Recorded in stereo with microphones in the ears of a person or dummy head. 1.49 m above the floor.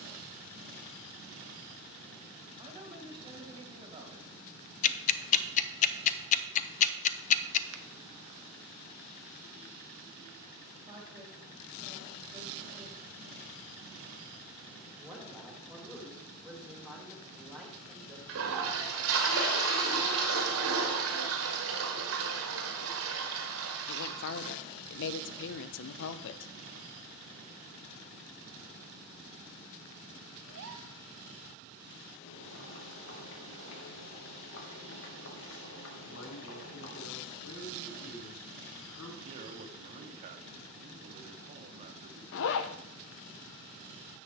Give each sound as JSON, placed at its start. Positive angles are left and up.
{"t": 2.6, "sound": "a woman speaking", "side_deg": -25, "distance_m": 1.9}
{"t": 4.8, "sound": "ticking", "side_deg": 40, "distance_m": 0.6}
{"t": 7.7, "sound": "a finger snap", "side_deg": -70, "distance_m": 0.8}
{"t": 10.9, "sound": "a woman speaking", "side_deg": -15, "distance_m": 4.0}
{"t": 15.0, "sound": "a man speaking", "side_deg": 5, "distance_m": 3.5}
{"t": 18.3, "sound": "a toilet flushing", "side_deg": -65, "distance_m": 1.3}
{"t": 23.9, "sound": "a woman speaking", "side_deg": 60, "distance_m": 0.5}
{"t": 30.5, "sound": "a gasp", "side_deg": -70, "distance_m": 0.9}
{"t": 32.2, "sound": "boiling", "side_deg": 65, "distance_m": 2.0}
{"t": 36.0, "sound": "a man speaking", "side_deg": 85, "distance_m": 4.0}
{"t": 39.2, "sound": "a man speaking", "side_deg": -35, "distance_m": 1.1}
{"t": 42.3, "sound": "a zipper", "side_deg": 60, "distance_m": 0.6}